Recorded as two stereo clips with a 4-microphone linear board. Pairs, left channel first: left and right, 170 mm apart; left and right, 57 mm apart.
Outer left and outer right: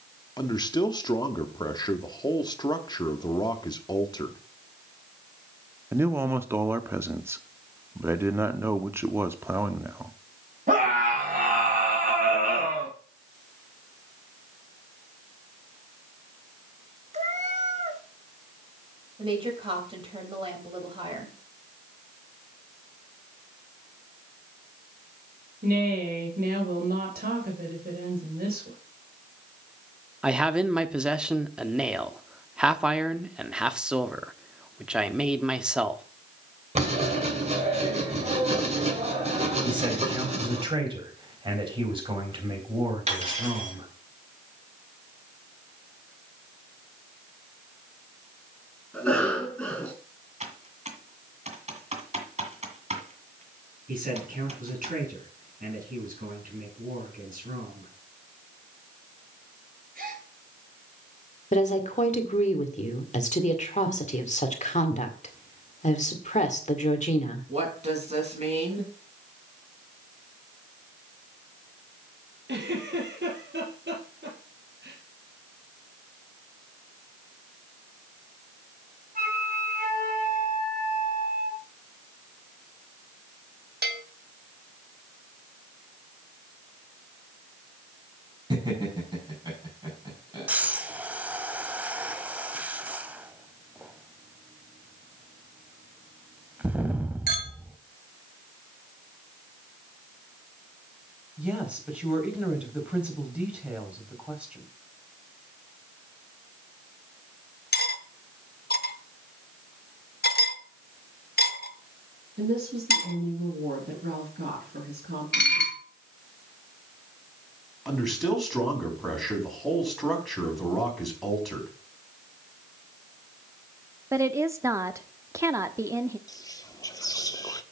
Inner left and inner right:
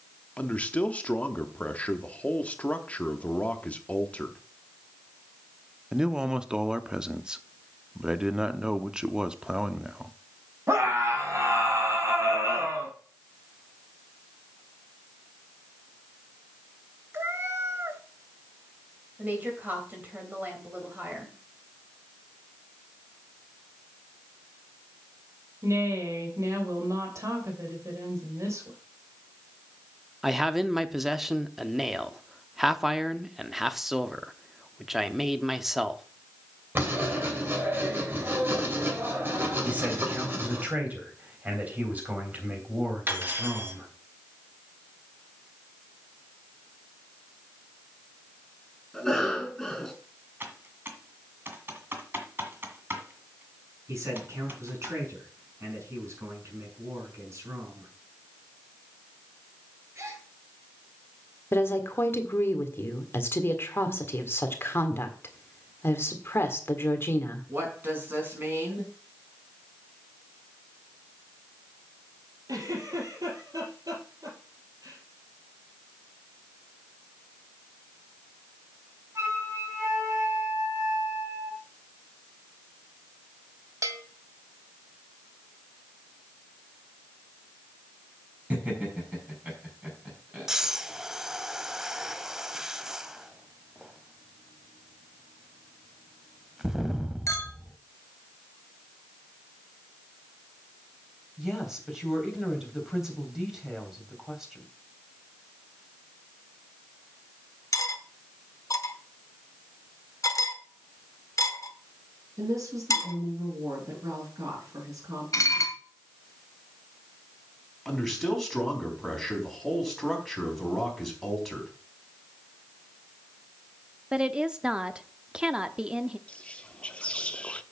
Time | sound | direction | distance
0.4 | a man speaking | 25° left (ahead or behind) | 1.0 m
5.9 | a man speaking | 15° right (ahead or behind) | 0.6 m
10.7 | a scream | 50° right (ahead or behind) | 5.5 m
17.1 | a cat meowing | 40° right (ahead or behind) | 0.9 m
19.2 | a woman speaking | 30° right (ahead or behind) | 3.5 m
25.6 | a woman speaking | 60° right (ahead or behind) | 2.5 m
30.2 | a man speaking | 5° right (ahead or behind) | 0.7 m
36.8 | writing | 40° right (ahead or behind) | 3 m
39.6 | a man speaking | 30° right (ahead or behind) | 3.5 m
43.1 | cutlery clinking | 40° right (ahead or behind) | 4 m
48.9 | a cough | 5° left (ahead or behind) | 5 m
50.4 | typing on a keyboard | 40° right (ahead or behind) | 1.8 m
53.9 | a man speaking | 50° right (ahead or behind) | 6.5 m
60.0 | a gasp | 55° right (ahead or behind) | 6 m
61.5 | a woman speaking | 40° left (ahead or behind) | 1.7 m
67.5 | a woman speaking | 40° right (ahead or behind) | 5 m
72.5 | a giggle | 85° right | 3.5 m
79.2 | a flute | 55° right (ahead or behind) | 3.5 m
83.8 | a bell | 65° right (ahead or behind) | 1.2 m
88.5 | laughter | 25° right (ahead or behind) | 5.5 m
90.5 | breathing | 10° right (ahead or behind) | 0.7 m
97.3 | a clink | 55° left (ahead or behind) | 2.5 m
101.4 | a woman speaking | 5° right (ahead or behind) | 2.5 m
107.7 | cutlery clinking | 65° left (ahead or behind) | 1.0 m
112.4 | a woman speaking | 60° right (ahead or behind) | 5 m
115.3 | dishes clattering | 70° left (ahead or behind) | 1.9 m
117.8 | a man speaking | centre (ahead or behind) | 4 m
124.1 | a woman speaking | 15° right (ahead or behind) | 0.7 m
126.3 | whispering | 20° left (ahead or behind) | 0.7 m